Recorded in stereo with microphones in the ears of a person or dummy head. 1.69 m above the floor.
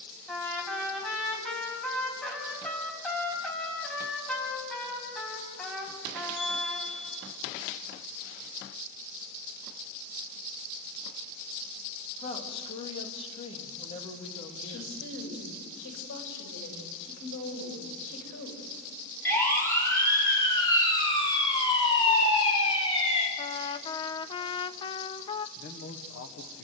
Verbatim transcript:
Sprouts scurry upstream whenever we go near. She soothes, she expostulates, she condoles, she cooes. Then most awful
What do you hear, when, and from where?
0.3 s a trumpet: 10° left (ahead or behind), 4 m
6.4 s a bell: 80° left, 8.5 m
12.2 s a woman speaking: 35° left (ahead or behind), 3 m
14.6 s a woman speaking: 85° left, 6.5 m
19.2 s a siren: 15° left (ahead or behind), 5 m; by 23.3 s 40° left (ahead or behind), 5 m
23.4 s a trumpet: 20° left (ahead or behind), 0.6 m
25.6 s a man speaking: 50° left (ahead or behind), 1.6 m